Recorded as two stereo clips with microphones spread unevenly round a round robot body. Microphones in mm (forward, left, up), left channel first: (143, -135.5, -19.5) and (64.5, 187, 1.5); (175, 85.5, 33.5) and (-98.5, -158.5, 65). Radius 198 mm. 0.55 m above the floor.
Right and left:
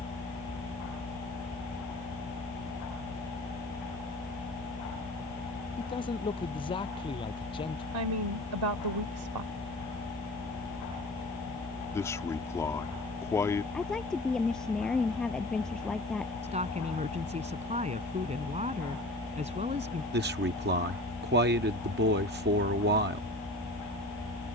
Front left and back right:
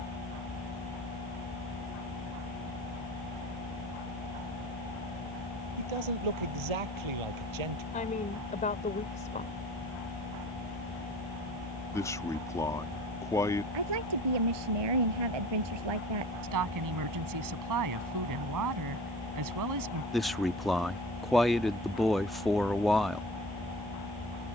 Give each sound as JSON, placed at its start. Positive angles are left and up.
{"t": 5.8, "sound": "a man speaking", "azimuth_deg": -155}
{"t": 7.9, "sound": "a woman speaking", "azimuth_deg": 110}
{"t": 11.9, "sound": "a man speaking", "azimuth_deg": -15}
{"t": 13.7, "sound": "a woman speaking", "azimuth_deg": -165}
{"t": 16.4, "sound": "a woman speaking", "azimuth_deg": 180}
{"t": 20.1, "sound": "a man speaking", "azimuth_deg": 120}